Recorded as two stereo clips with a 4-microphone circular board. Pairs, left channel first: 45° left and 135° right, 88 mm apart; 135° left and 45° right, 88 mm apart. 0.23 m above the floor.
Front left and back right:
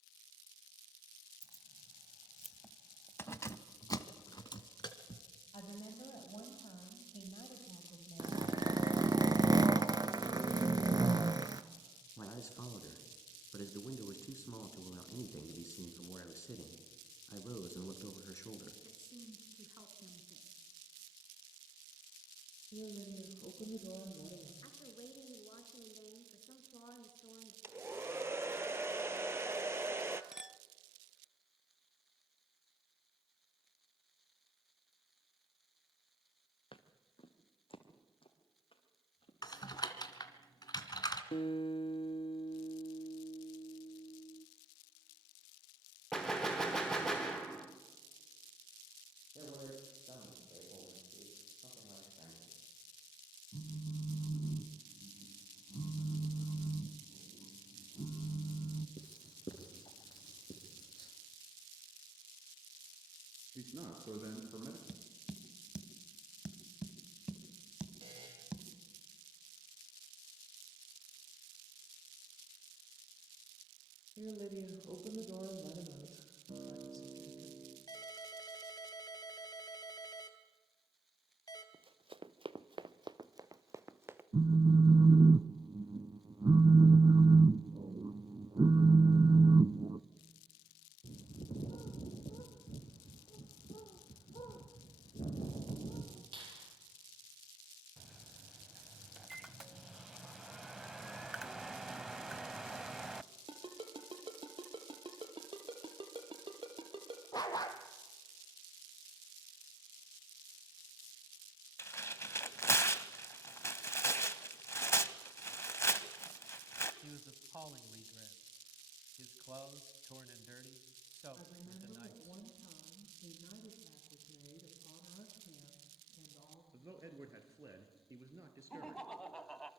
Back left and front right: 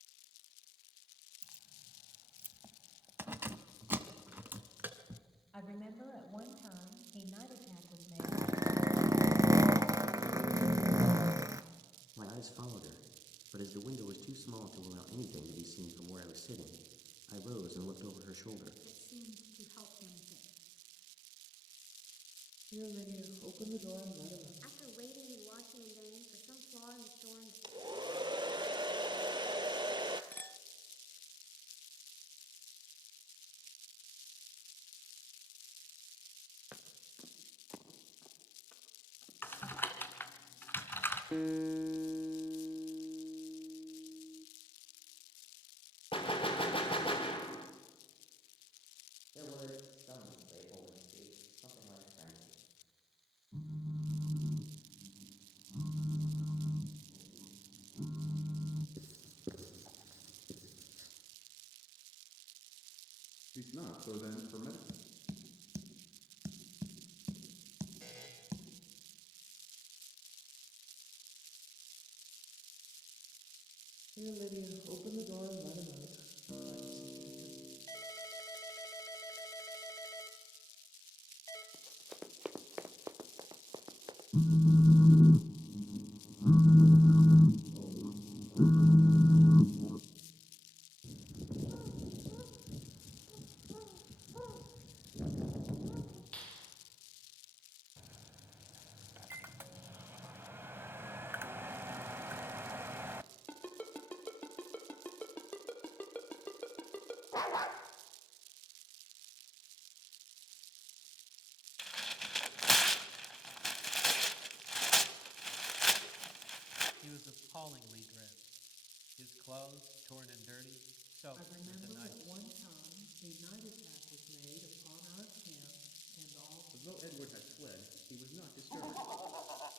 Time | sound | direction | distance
1.4 | keys jangling | 120° right | 1.3 m
5.5 | a woman speaking | 55° left | 6 m
8.2 | a zipper | 95° right | 1.1 m
12.2 | a man speaking | 5° right | 3 m
18.8 | a woman speaking | 175° left | 3 m
22.7 | a woman speaking | 35° left | 4 m
24.6 | a woman speaking | 75° left | 3.5 m
27.6 | a hair dryer | 75° right | 1.3 m
30.3 | a clink | 150° left | 0.6 m
36.7 | footsteps | 30° left | 2.5 m
39.4 | typing on a keyboard | 75° left | 2 m
41.3 | a guitar | 40° left | 1.0 m
46.1 | a gunshot | 130° left | 4 m
49.4 | a man speaking | 170° right | 8.5 m
53.5 | a phone buzzing | 30° left | 1.9 m
59.0 | writing | 10° left | 3.5 m
63.5 | a man speaking | straight behind | 4 m
64.9 | tapping | 65° right | 1.6 m
68.0 | a buzzer | 140° right | 8 m
74.2 | a woman speaking | 90° right | 5 m
76.5 | a guitar | 155° right | 3 m
77.9 | a ringtone | 85° left | 2.5 m
81.7 | running footsteps | 150° right | 1.4 m
84.3 | a phone buzzing | 170° right | 0.6 m
91.0 | a bird | 50° left | 3 m
96.3 | a clap | 150° right | 6 m
98.0 | a microwave | 55° right | 0.8 m
103.5 | a ringtone | 155° right | 3.5 m
107.3 | a dog barking | 90° left | 1.9 m
111.8 | tearing paper | 50° left | 1.2 m
117.0 | a man speaking | 110° right | 1.5 m
121.3 | a woman speaking | 25° left | 3.5 m
126.7 | a man speaking | 170° left | 4 m
128.7 | laughter | 120° left | 1.8 m